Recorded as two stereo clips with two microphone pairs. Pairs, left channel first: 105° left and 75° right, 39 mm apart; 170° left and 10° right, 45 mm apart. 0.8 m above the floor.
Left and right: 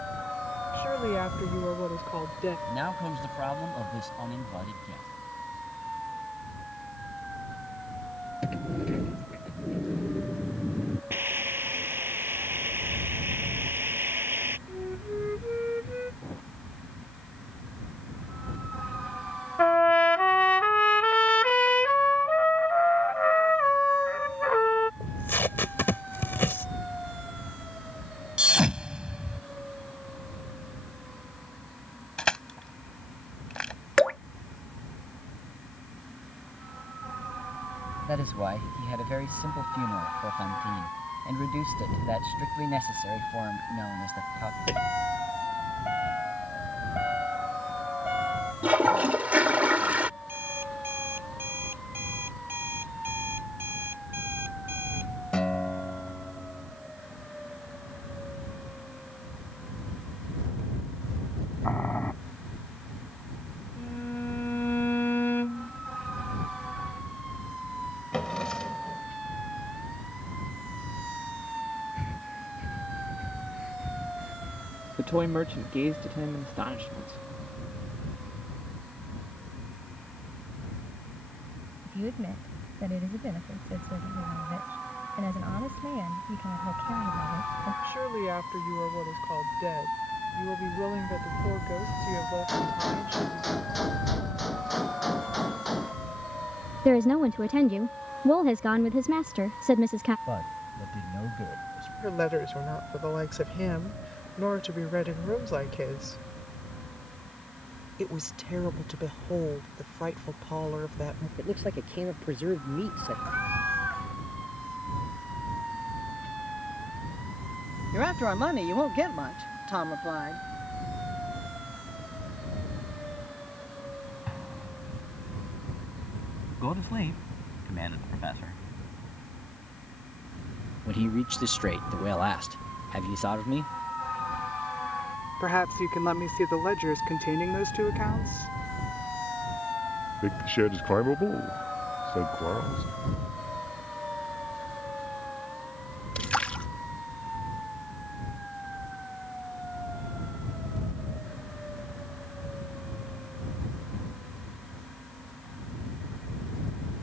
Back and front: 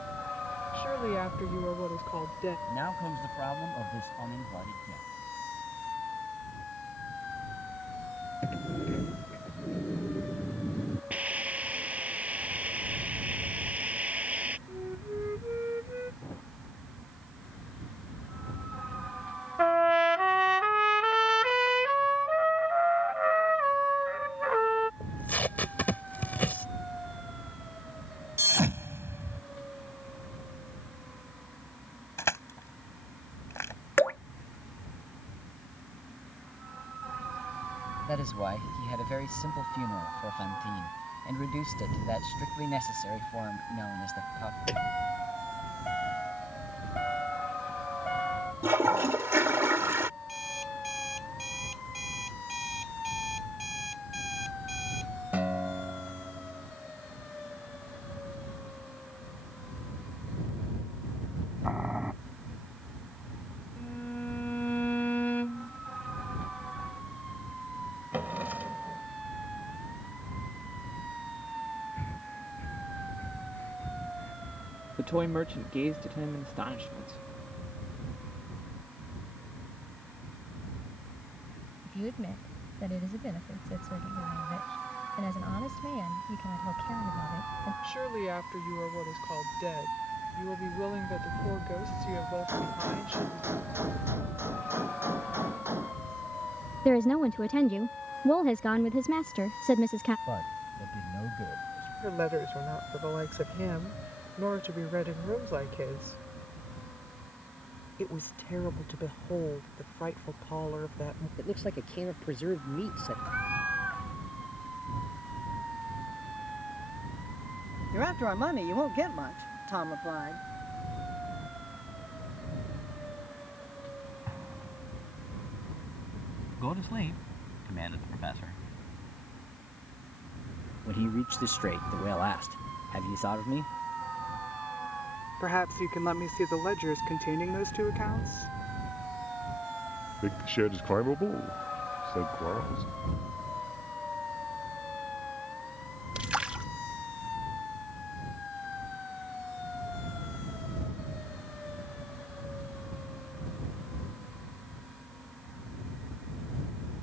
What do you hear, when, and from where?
0.7 s a woman speaking: 120° left; by 2.6 s 140° left
2.7 s a man speaking: 160° right
8.4 s a sliding door: 150° right
11.1 s a hiss: 65° right
14.7 s a flute: 30° right
16.2 s a thud: 150° left
19.6 s a trumpet: 60° left
25.0 s tape being pulled: 125° left
28.4 s a thud: 10° right
32.2 s crushing: 170° left
34.0 s dripping: 170° left
38.1 s a man speaking: 120° right
44.7 s a chime: 115° right
48.6 s a toilet flushing: 25° right
50.2 s an alarm clock: 95° right
55.3 s a guitar: 40° left
61.6 s boiling: 65° left
63.8 s a violin: 125° left
68.1 s a drawer: 35° left
72.0 s breathing: 145° right
75.0 s a woman speaking: 55° right
81.8 s a woman speaking: 110° right
87.8 s a woman speaking: 80° right
92.5 s a gunshot: 15° left
96.8 s a woman speaking: 125° right
100.3 s a man speaking: 150° right
102.0 s a woman speaking: 20° left
108.0 s a woman speaking: 150° right
111.4 s a man speaking: 125° right
113.2 s a cat meowing: 60° right
117.9 s a man speaking: 20° right
124.3 s an explosion: 5° right
126.6 s a man speaking: 125° left
130.8 s a man speaking: straight behind
135.4 s a woman speaking: 135° left
140.2 s a man speaking: 125° left
146.2 s a splash: 55° left